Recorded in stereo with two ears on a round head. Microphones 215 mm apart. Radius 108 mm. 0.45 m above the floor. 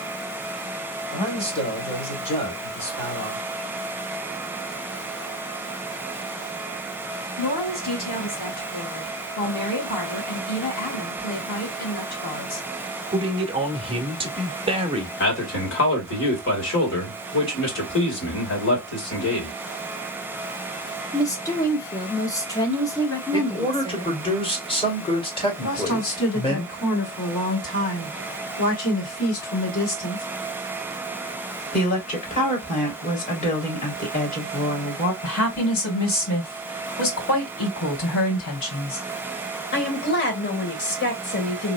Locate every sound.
1.1 s a man speaking: 25° left (ahead or behind), 1.6 m
7.4 s a woman speaking: 40° left (ahead or behind), 2.5 m
13.1 s a man speaking: 20° right (ahead or behind), 0.8 m
15.2 s a man speaking: 50° left (ahead or behind), 2 m
21.1 s a woman speaking: 15° left (ahead or behind), 1.1 m
23.3 s a man speaking: 20° left (ahead or behind), 1.8 m
25.6 s a woman speaking: 55° left (ahead or behind), 2 m
31.7 s a woman speaking: 30° left (ahead or behind), 2.5 m
35.2 s a woman speaking: 55° left (ahead or behind), 2.5 m
39.7 s a woman speaking: 45° left (ahead or behind), 1.9 m